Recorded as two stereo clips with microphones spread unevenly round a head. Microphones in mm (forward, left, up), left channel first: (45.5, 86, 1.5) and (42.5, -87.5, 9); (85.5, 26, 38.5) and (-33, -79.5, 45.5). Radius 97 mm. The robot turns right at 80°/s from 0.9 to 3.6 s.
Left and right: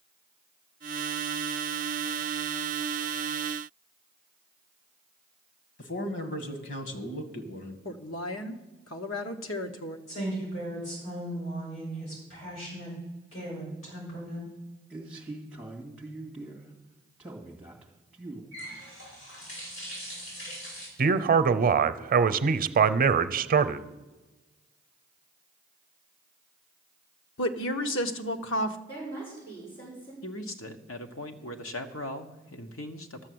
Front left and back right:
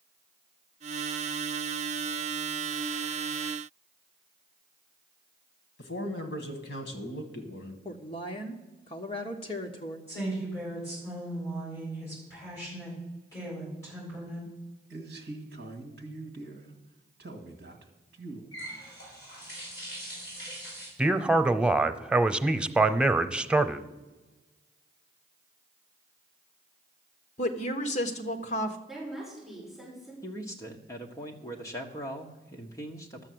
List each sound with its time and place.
5.8 s a man speaking: 75° left, 1.7 m
7.8 s a woman speaking: 105° left, 1.1 m
10.1 s a woman speaking: 120° left, 7.5 m
14.9 s a man speaking: 175° right, 2 m
18.5 s a running tap: 115° left, 5 m
21.0 s a man speaking: 55° right, 0.7 m
27.4 s a woman speaking: 95° left, 1.0 m
28.9 s a woman speaking: 135° left, 6 m
30.2 s a man speaking: 115° left, 1.0 m